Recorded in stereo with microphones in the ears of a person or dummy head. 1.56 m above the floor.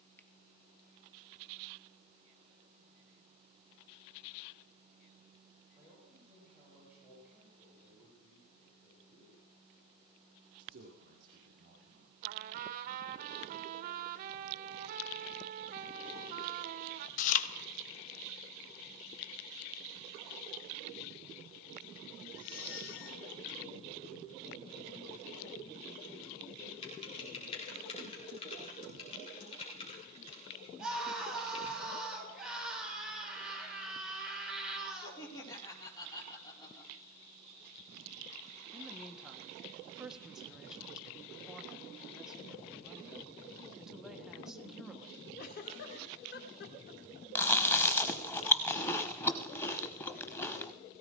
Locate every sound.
0.2 s a finger snap: 10° left (ahead or behind), 1.3 m
5.8 s a man speaking: 10° right (ahead or behind), 8.5 m
10.6 s a man speaking: 55° right (ahead or behind), 4 m
12.2 s a trumpet: 50° right (ahead or behind), 0.9 m
17.2 s chewing: 45° left (ahead or behind), 1.1 m
22.4 s a squeak: 60° left (ahead or behind), 4.5 m
26.8 s typing on a keyboard: 35° left (ahead or behind), 5.5 m
30.8 s a scream: 5° right (ahead or behind), 6 m
35.0 s laughter: 20° left (ahead or behind), 4.5 m
38.7 s a woman speaking: 5° right (ahead or behind), 1.5 m
45.4 s a giggle: 45° left (ahead or behind), 1.6 m
47.4 s chewing: 15° left (ahead or behind), 0.9 m